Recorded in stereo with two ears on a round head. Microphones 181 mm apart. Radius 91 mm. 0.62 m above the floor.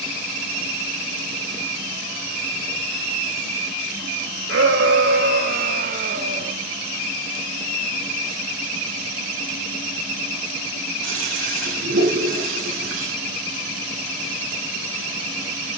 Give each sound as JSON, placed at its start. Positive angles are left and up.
{"t": 4.5, "sound": "a shout", "side_deg": -65, "distance_m": 3.0}
{"t": 11.0, "sound": "a toilet flushing", "side_deg": -75, "distance_m": 6.5}